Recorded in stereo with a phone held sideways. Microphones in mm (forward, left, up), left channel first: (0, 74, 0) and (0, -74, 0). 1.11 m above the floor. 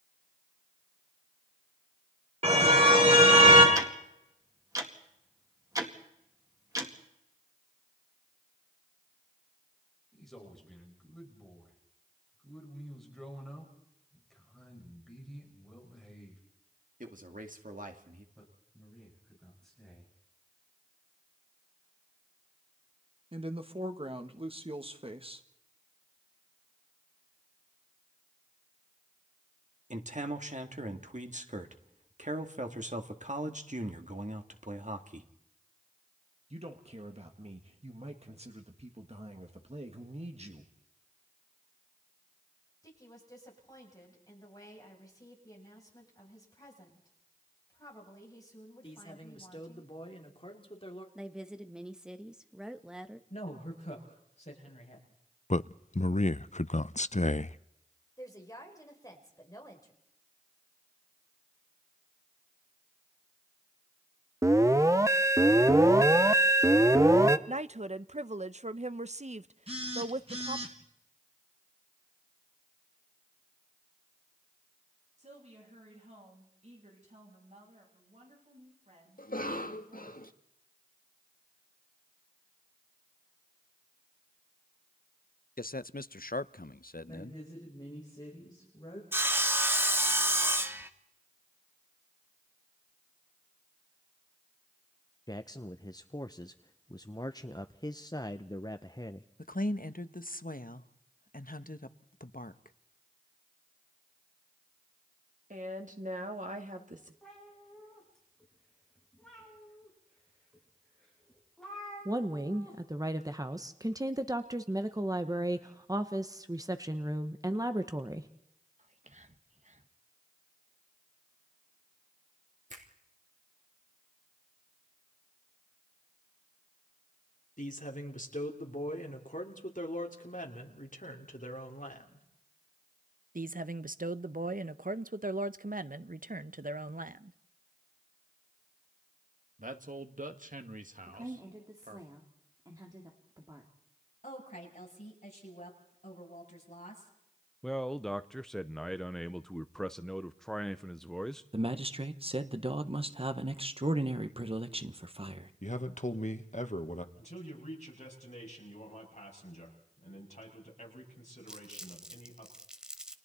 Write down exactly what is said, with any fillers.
He's always been a good boy, good when he was growing up, and kind and obedient and well-behaved. It was a race for life when he... But Maria could not stay. And in the foreground, Lucille's face. In tam o' shanter and tweed skirt, Carol felt herself a college junior going out to play hockey. You don't care about me. You might consider the people dying of the plague who need you. Dickie was disappointed in the way I received the announcement of his present. Probably he soon would These find having bestowed wanting. the boy in accordance with their Lord. They visited many cities, wrote letters. No, her cook, said Henriette. But Maria could not stay. There's a yard and a fence, but no entry. Knighthood and privilege from him received, but with the pop... Sylvia hurried home, eager to tell her mother of her wonderful new friend. Guess that's Mister Sharp coming, said Ned. They visited many cities, wrote... Jackson, with his forces, was marching up his side of the Rappahannock. McLean entered the swale and hunted up the bark. And now I have this... One wing, at the right of the house, contained the doctor's medical library, office, reception room, and laboratory. These, having bestowed the boy in accordance with their Lord's commandment, returned to their own land. These, having bestowed the boy in accordance with their Lord's commandment, returned to their own land. That's old Dutch Henry's house. Crane entered the swale and hunted up the bark. Oh, cried Elsie as she wept over Walter's loss. Well, doctor, said Knight, unable to repress a note of triumph in his voice. The magistrate said the dog must have an extraordinary predilection for fire. You haven't told me ever what I... Until you reach your destination, you are my passenger, and entitled to every consideration of any other...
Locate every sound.
2.4 s a car horn: 50° right (ahead or behind), 7.5 m
3.8 s ticking: 25° right (ahead or behind), 2 m
10.1 s a man speaking: 5° left (ahead or behind), 5.5 m
17.0 s a man speaking: 65° right (ahead or behind), 2 m
18.4 s a man speaking: 5° left (ahead or behind), 6 m
23.3 s a woman speaking: 40° right (ahead or behind), 1.6 m
29.9 s a man speaking: 55° right (ahead or behind), 1.8 m
36.5 s a man speaking: 45° right (ahead or behind), 1.8 m
42.8 s a woman speaking: 25° left (ahead or behind), 8 m
48.8 s a man speaking: 40° left (ahead or behind), 3 m
51.1 s a woman speaking: 5° right (ahead or behind), 1.4 m
53.3 s a woman speaking: 50° left (ahead or behind), 6.5 m
55.5 s a man speaking: 55° left (ahead or behind), 0.5 m
58.2 s a woman speaking: 25° left (ahead or behind), 4 m
64.4 s an alarm: 20° right (ahead or behind), 0.8 m
67.5 s a woman speaking: 50° right (ahead or behind), 0.7 m
69.7 s a phone buzzing: 40° right (ahead or behind), 3.5 m
75.2 s a woman speaking: 50° right (ahead or behind), 9.5 m
79.2 s a cough: 75° left (ahead or behind), 1.4 m
85.6 s a man speaking: 80° left, 0.6 m
87.1 s a woman speaking: 30° left (ahead or behind), 6 m
89.1 s sawing: 15° right (ahead or behind), 1.2 m
95.3 s a man speaking: 25° left (ahead or behind), 0.6 m
99.4 s a woman speaking: 75° left (ahead or behind), 1.0 m
105.5 s a woman speaking: 60° right (ahead or behind), 2.5 m
107.2 s a cat meowing: 5° left (ahead or behind), 9 m
112.0 s a woman speaking: 25° right (ahead or behind), 1.0 m
118.8 s whispering: 55° right (ahead or behind), 1.3 m
122.7 s a finger snap: 60° right (ahead or behind), 3.5 m
127.6 s a man speaking: 60° left (ahead or behind), 3 m
133.3 s a man speaking: 70° right (ahead or behind), 0.7 m
139.6 s a man speaking: 65° right (ahead or behind), 1.5 m
141.1 s a woman speaking: 25° right (ahead or behind), 2.5 m
144.2 s a woman speaking: 55° left (ahead or behind), 8 m
147.6 s a man speaking: 5° left (ahead or behind), 0.6 m
151.5 s a man speaking: 40° right (ahead or behind), 1.1 m
155.6 s a man speaking: 55° left (ahead or behind), 1.4 m
157.2 s a man speaking: 55° left (ahead or behind), 6.5 m
161.5 s crumpling: 5° right (ahead or behind), 1.1 m